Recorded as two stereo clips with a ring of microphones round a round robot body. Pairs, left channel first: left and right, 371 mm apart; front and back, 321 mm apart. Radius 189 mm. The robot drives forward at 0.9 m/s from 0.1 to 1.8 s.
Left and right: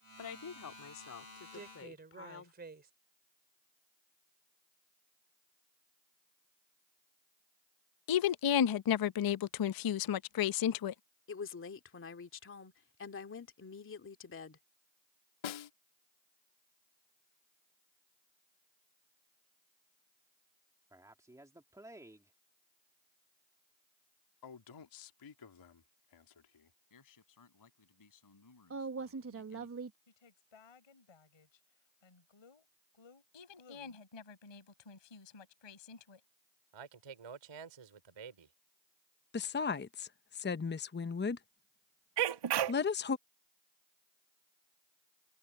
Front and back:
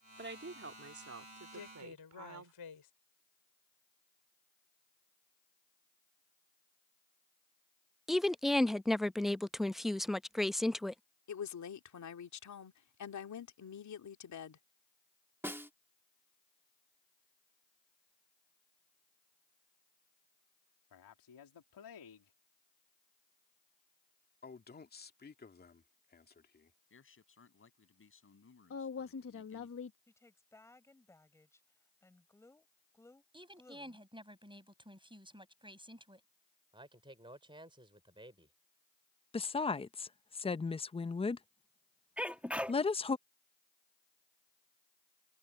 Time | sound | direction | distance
0.2 | a woman speaking | 125° left | ?
1.5 | a woman speaking | 20° right | ?
8.1 | a woman speaking | 90° left | ?
11.3 | a woman speaking | 30° left | ?
15.4 | a snare drum | 95° left | ?
20.9 | a man speaking | 10° right | ?
24.4 | a man speaking | 60° left | ?
26.9 | a man speaking | 50° left | ?
28.7 | a woman speaking | 40° right | ?
30.1 | a woman speaking | 80° left | ?
33.3 | a woman speaking | 105° left | ?
36.7 | a man speaking | 105° right | ?
39.3 | a woman speaking | 60° left | ?
42.2 | a sneeze | 95° right | ?